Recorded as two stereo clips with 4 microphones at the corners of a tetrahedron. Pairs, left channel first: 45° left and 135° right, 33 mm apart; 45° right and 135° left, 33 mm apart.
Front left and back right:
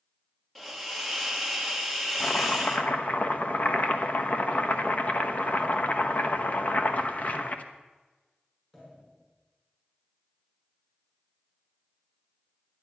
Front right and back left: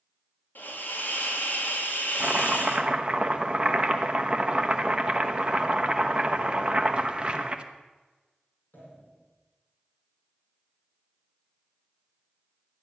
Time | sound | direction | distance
0.6 | a hiss | 40° right | 1.7 m
2.2 | chopping | 75° left | 0.9 m
8.7 | a pop | 30° right | 6.5 m